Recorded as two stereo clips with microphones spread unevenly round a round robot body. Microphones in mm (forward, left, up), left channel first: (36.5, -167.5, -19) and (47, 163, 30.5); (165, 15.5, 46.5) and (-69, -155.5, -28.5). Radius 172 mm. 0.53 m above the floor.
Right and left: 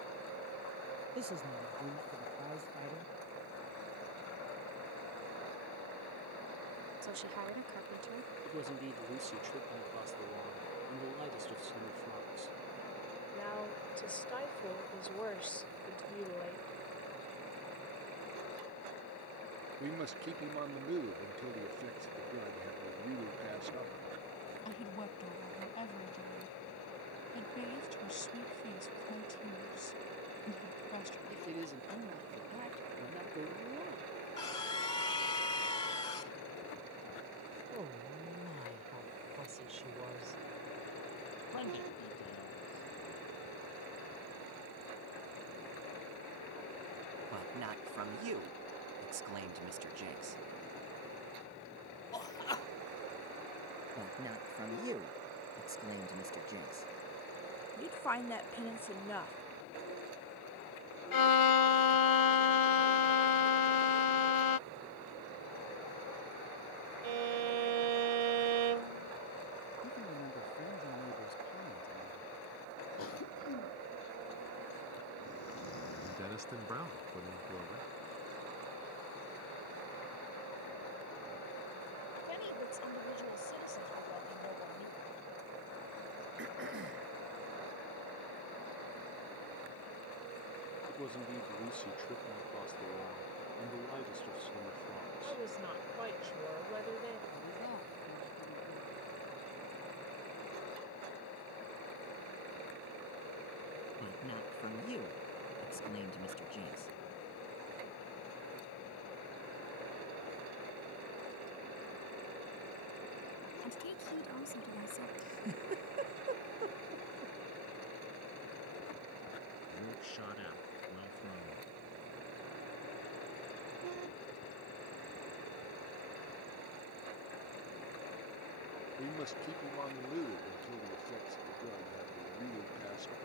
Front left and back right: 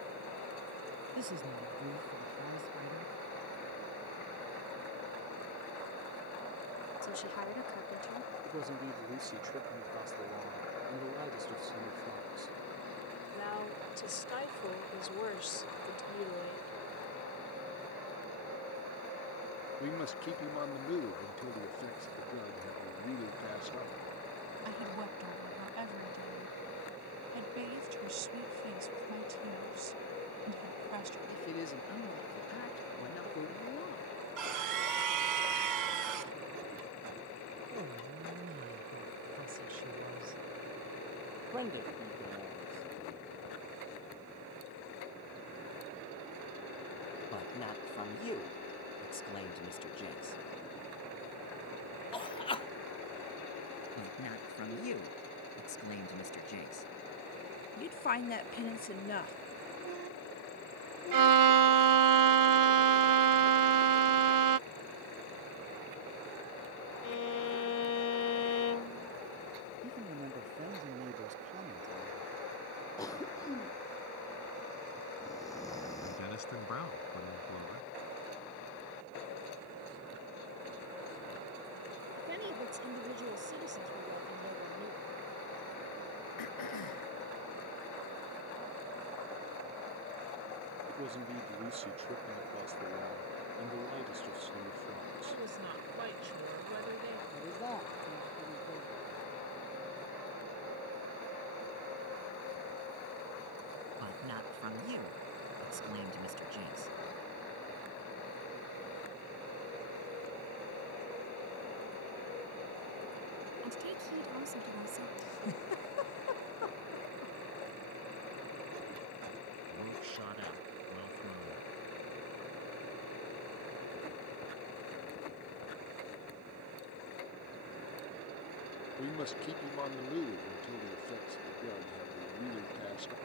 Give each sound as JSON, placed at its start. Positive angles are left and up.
{"t": 1.1, "sound": "a man speaking", "azimuth_deg": 165}
{"t": 7.0, "sound": "a woman speaking", "azimuth_deg": 80}
{"t": 8.4, "sound": "a man speaking", "azimuth_deg": 160}
{"t": 13.3, "sound": "a woman speaking", "azimuth_deg": -10}
{"t": 19.8, "sound": "a man speaking", "azimuth_deg": 60}
{"t": 24.6, "sound": "a woman speaking", "azimuth_deg": -165}
{"t": 31.3, "sound": "a woman speaking", "azimuth_deg": 25}
{"t": 34.4, "sound": "a scream", "azimuth_deg": -170}
{"t": 37.7, "sound": "a woman speaking", "azimuth_deg": 165}
{"t": 41.5, "sound": "a man speaking", "azimuth_deg": -65}
{"t": 47.3, "sound": "a man speaking", "azimuth_deg": 120}
{"t": 52.1, "sound": "a man speaking", "azimuth_deg": -50}
{"t": 54.0, "sound": "a man speaking", "azimuth_deg": 10}
{"t": 57.8, "sound": "a woman speaking", "azimuth_deg": -25}
{"t": 61.1, "sound": "a violin", "azimuth_deg": -125}
{"t": 67.0, "sound": "a violin", "azimuth_deg": 90}
{"t": 69.8, "sound": "a man speaking", "azimuth_deg": -120}
{"t": 73.0, "sound": "a cough", "azimuth_deg": -40}
{"t": 76.0, "sound": "a man speaking", "azimuth_deg": 10}
{"t": 82.2, "sound": "a woman speaking", "azimuth_deg": -90}
{"t": 86.4, "sound": "throat clearing", "azimuth_deg": 30}
{"t": 90.9, "sound": "a man speaking", "azimuth_deg": -165}
{"t": 95.2, "sound": "a woman speaking", "azimuth_deg": 170}
{"t": 97.3, "sound": "a man speaking", "azimuth_deg": -40}
{"t": 104.0, "sound": "a man speaking", "azimuth_deg": -165}
{"t": 113.6, "sound": "a woman speaking", "azimuth_deg": -135}
{"t": 115.2, "sound": "a giggle", "azimuth_deg": 25}
{"t": 119.7, "sound": "a man speaking", "azimuth_deg": -145}
{"t": 129.0, "sound": "a man speaking", "azimuth_deg": -50}